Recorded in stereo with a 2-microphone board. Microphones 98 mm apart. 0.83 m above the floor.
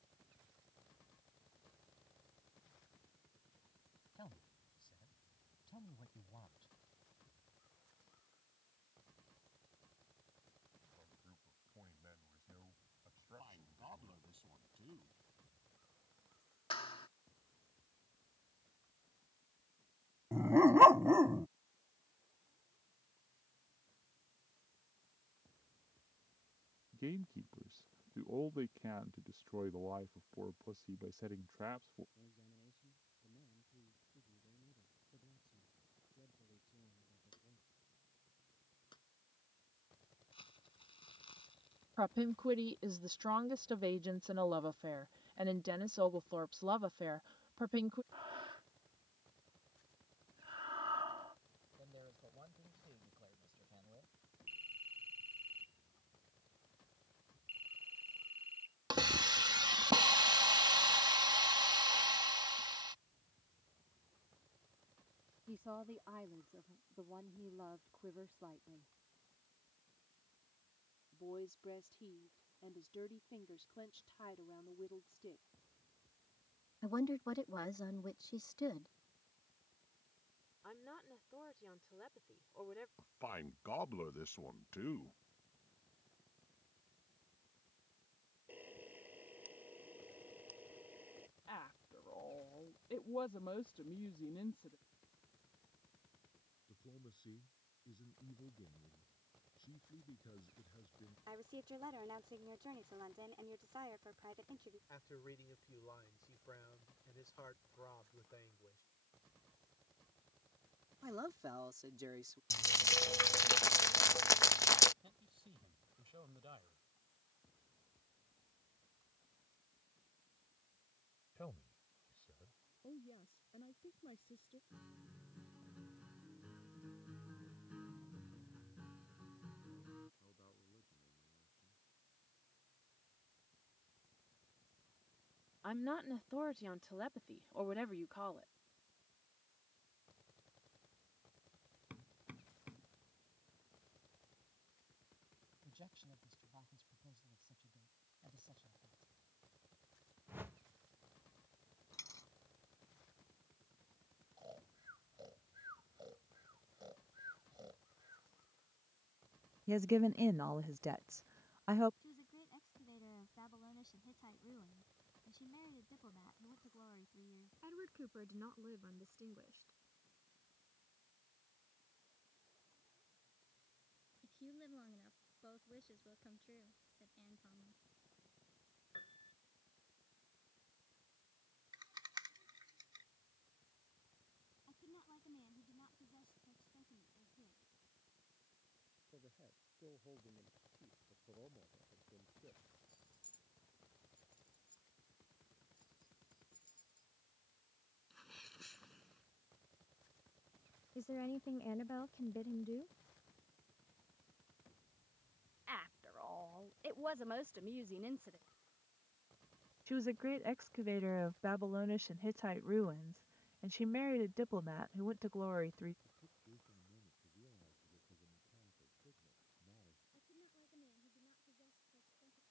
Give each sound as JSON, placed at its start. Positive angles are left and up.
{"t": 4.2, "sound": "a man speaking", "side_deg": 60}
{"t": 11.0, "sound": "a man speaking", "side_deg": -40}
{"t": 13.2, "sound": "a man speaking", "side_deg": -80}
{"t": 16.7, "sound": "a clap", "side_deg": 70}
{"t": 20.3, "sound": "a dog barking", "side_deg": -30}
{"t": 26.9, "sound": "a man speaking", "side_deg": -40}
{"t": 32.1, "sound": "a man speaking", "side_deg": 50}
{"t": 37.3, "sound": "a drawer", "side_deg": 55}
{"t": 40.3, "sound": "crumpling", "side_deg": 75}
{"t": 42.0, "sound": "a woman speaking", "side_deg": -50}
{"t": 48.1, "sound": "breathing", "side_deg": -65}
{"t": 51.8, "sound": "a man speaking", "side_deg": -70}
{"t": 54.5, "sound": "a phone ringing", "side_deg": 80}
{"t": 58.9, "sound": "a hiss", "side_deg": -50}
{"t": 65.5, "sound": "a woman speaking", "side_deg": -20}
{"t": 71.1, "sound": "a woman speaking", "side_deg": 65}
{"t": 76.8, "sound": "a woman speaking", "side_deg": 40}
{"t": 80.6, "sound": "a woman speaking", "side_deg": 10}
{"t": 83.0, "sound": "a man speaking", "side_deg": 25}
{"t": 88.5, "sound": "a camera shutter", "side_deg": -20}
{"t": 91.5, "sound": "a woman speaking", "side_deg": 60}
{"t": 96.7, "sound": "a man speaking", "side_deg": 55}
{"t": 101.3, "sound": "a woman speaking", "side_deg": -55}
{"t": 104.9, "sound": "a man speaking", "side_deg": 40}
{"t": 111.0, "sound": "a man speaking", "side_deg": -40}
{"t": 112.5, "sound": "frying", "side_deg": 35}
{"t": 115.0, "sound": "a man speaking", "side_deg": -80}
{"t": 121.3, "sound": "a man speaking", "side_deg": 15}
{"t": 122.8, "sound": "a woman speaking", "side_deg": 80}
{"t": 124.7, "sound": "a guitar", "side_deg": -15}
{"t": 130.2, "sound": "a man speaking", "side_deg": 85}
{"t": 135.6, "sound": "a woman speaking", "side_deg": 5}
{"t": 141.9, "sound": "hammering", "side_deg": -15}
{"t": 145.6, "sound": "a man speaking", "side_deg": -60}
{"t": 150.3, "sound": "a whoosh", "side_deg": -25}
{"t": 151.9, "sound": "a dropped coin", "side_deg": 35}
{"t": 154.4, "sound": "snoring", "side_deg": -50}
{"t": 159.7, "sound": "a woman speaking", "side_deg": -30}
{"t": 162.0, "sound": "a woman speaking", "side_deg": 45}
{"t": 167.6, "sound": "a woman speaking", "side_deg": -30}
{"t": 174.2, "sound": "a woman speaking", "side_deg": 5}
{"t": 178.9, "sound": "a piano", "side_deg": 70}
{"t": 181.7, "sound": "a rattle", "side_deg": -50}
{"t": 184.7, "sound": "a woman speaking", "side_deg": 65}
{"t": 189.1, "sound": "a man speaking", "side_deg": -15}
{"t": 192.9, "sound": "keys jangling", "side_deg": 55}
{"t": 198.1, "sound": "a sneeze", "side_deg": 0}
{"t": 200.9, "sound": "a woman speaking", "side_deg": 25}
{"t": 205.7, "sound": "a woman speaking", "side_deg": -20}
{"t": 209.9, "sound": "a woman speaking", "side_deg": -30}
{"t": 216.0, "sound": "a man speaking", "side_deg": 20}
{"t": 220.1, "sound": "a woman speaking", "side_deg": 85}